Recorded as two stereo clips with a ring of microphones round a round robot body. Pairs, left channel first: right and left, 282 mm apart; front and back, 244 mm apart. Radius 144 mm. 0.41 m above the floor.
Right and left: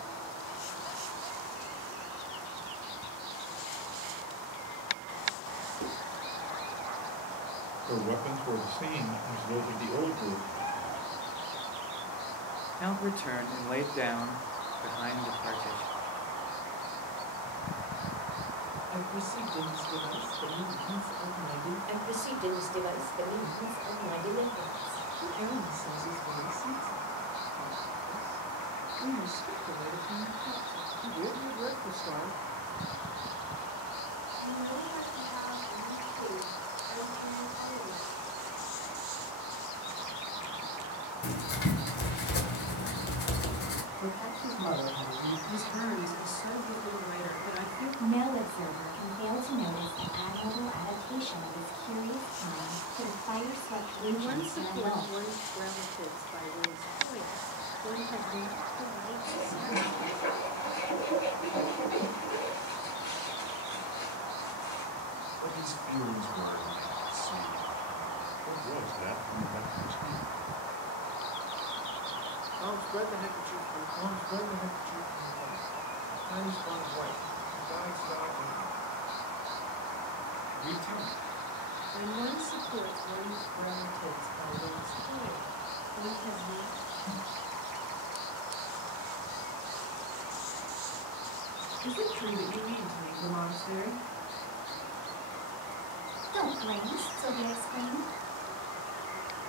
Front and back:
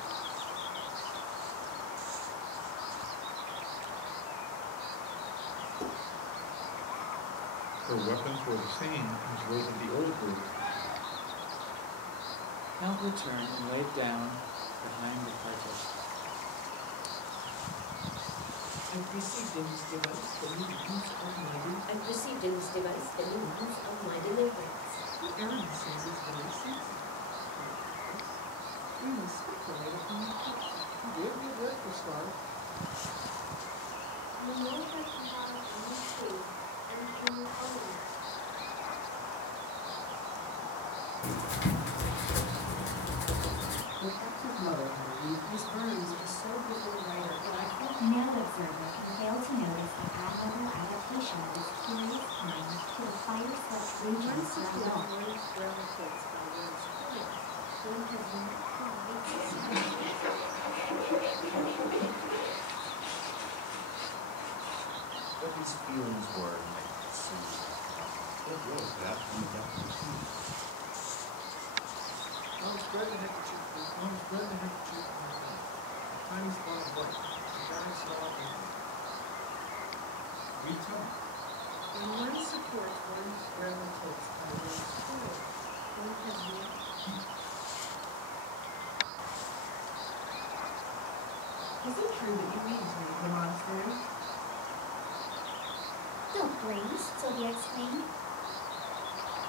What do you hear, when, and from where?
5.8 s dishes clattering: 105° left, 1.5 m
7.9 s a man speaking: 30° left, 1.3 m
10.5 s a bird: 10° left, 2.5 m
12.8 s a man speaking: 165° right, 0.7 m
18.9 s a woman speaking: 35° left, 1.6 m
21.9 s a woman speaking: 30° left, 1.9 m
25.2 s a woman speaking: 150° left, 1.0 m
31.0 s a man speaking: 140° left, 0.8 m
34.4 s a woman speaking: 115° left, 2.5 m
41.2 s writing: 40° right, 1.8 m
44.0 s a man speaking: 10° right, 4 m
45.5 s a woman speaking: 45° right, 2.5 m
48.0 s a woman speaking: 20° right, 3 m
54.0 s a woman speaking: 175° left, 0.9 m
59.2 s dishes clattering: 10° right, 2.5 m
65.4 s a man speaking: 100° left, 1.7 m
68.5 s a man speaking: 145° left, 1.1 m
72.6 s a man speaking: 170° left, 1.0 m
74.0 s a man speaking: 5° left, 1.6 m
80.6 s a man speaking: 5° right, 4 m
81.9 s a woman speaking: 150° left, 1.6 m
87.1 s a snare drum: 50° left, 1.4 m
91.8 s a woman speaking: 20° right, 3 m
96.3 s a woman speaking: 120° left, 1.8 m